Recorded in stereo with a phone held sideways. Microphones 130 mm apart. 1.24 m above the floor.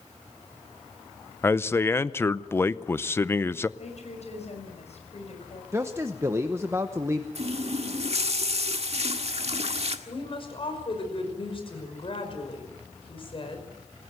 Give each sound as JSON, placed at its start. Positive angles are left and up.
{"t": 1.4, "sound": "a man speaking", "side_deg": 20, "distance_m": 0.6}
{"t": 3.8, "sound": "a woman speaking", "side_deg": 60, "distance_m": 6.0}
{"t": 5.7, "sound": "a man speaking", "side_deg": -20, "distance_m": 0.9}
{"t": 7.3, "sound": "a running tap", "side_deg": -55, "distance_m": 1.6}
{"t": 10.1, "sound": "a woman speaking", "side_deg": 45, "distance_m": 5.5}